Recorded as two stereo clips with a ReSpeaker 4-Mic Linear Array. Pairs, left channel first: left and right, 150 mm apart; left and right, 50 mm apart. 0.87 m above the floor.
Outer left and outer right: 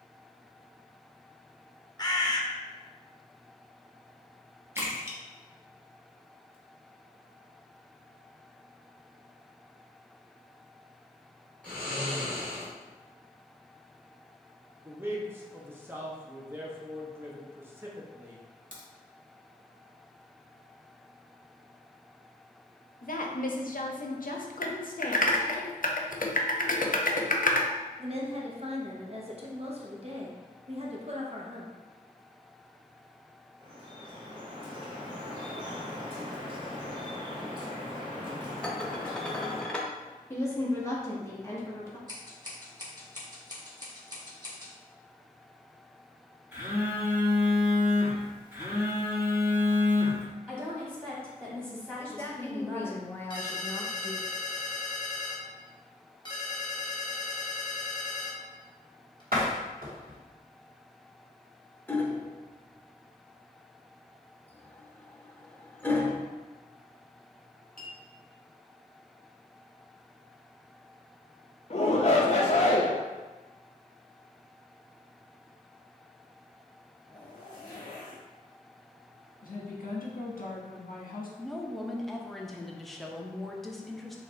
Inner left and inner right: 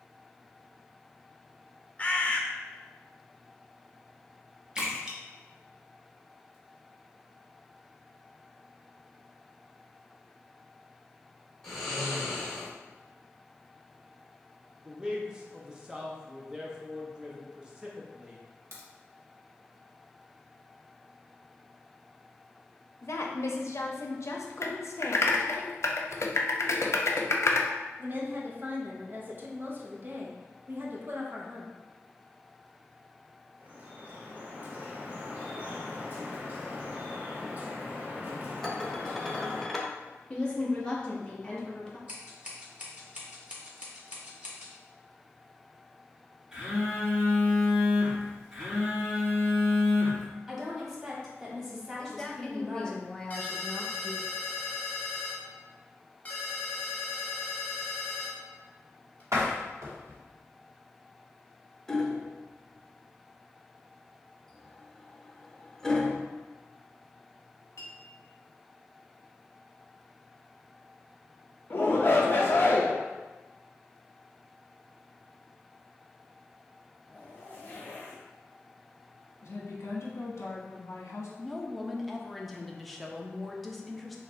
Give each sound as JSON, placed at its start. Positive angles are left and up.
{"t": 2.0, "sound": "a bird", "side_deg": 25, "distance_m": 0.5}
{"t": 4.8, "sound": "a splash", "side_deg": -15, "distance_m": 1.0}
{"t": 11.6, "sound": "snoring", "side_deg": 10, "distance_m": 2.0}
{"t": 14.8, "sound": "a man speaking", "side_deg": -15, "distance_m": 0.8}
{"t": 18.7, "sound": "a crack", "side_deg": -65, "distance_m": 1.3}
{"t": 23.0, "sound": "a woman speaking", "side_deg": 65, "distance_m": 0.7}
{"t": 24.6, "sound": "typing on a keyboard", "side_deg": 65, "distance_m": 0.6}
{"t": 28.0, "sound": "a woman speaking", "side_deg": -40, "distance_m": 0.8}
{"t": 33.6, "sound": "dripping", "side_deg": -30, "distance_m": 1.2}
{"t": 38.6, "sound": "dishes clattering", "side_deg": 5, "distance_m": 0.7}
{"t": 40.3, "sound": "a woman speaking", "side_deg": 20, "distance_m": 1.3}
{"t": 42.1, "sound": "scissors", "side_deg": -25, "distance_m": 1.3}
{"t": 46.5, "sound": "a phone buzzing", "side_deg": -15, "distance_m": 2.0}
{"t": 50.5, "sound": "a woman speaking", "side_deg": -15, "distance_m": 1.5}
{"t": 52.0, "sound": "a woman speaking", "side_deg": 15, "distance_m": 0.8}
{"t": 53.3, "sound": "a ringtone", "side_deg": 35, "distance_m": 1.1}
{"t": 59.3, "sound": "a door slam", "side_deg": -80, "distance_m": 2.0}
{"t": 61.9, "sound": "hammering", "side_deg": 10, "distance_m": 0.5}
{"t": 67.8, "sound": "a clink", "side_deg": 70, "distance_m": 1.1}
{"t": 71.7, "sound": "a shout", "side_deg": 45, "distance_m": 0.6}
{"t": 77.1, "sound": "a zipper", "side_deg": 30, "distance_m": 1.6}
{"t": 79.4, "sound": "a woman speaking", "side_deg": 65, "distance_m": 1.3}
{"t": 81.4, "sound": "a woman speaking", "side_deg": 0, "distance_m": 0.7}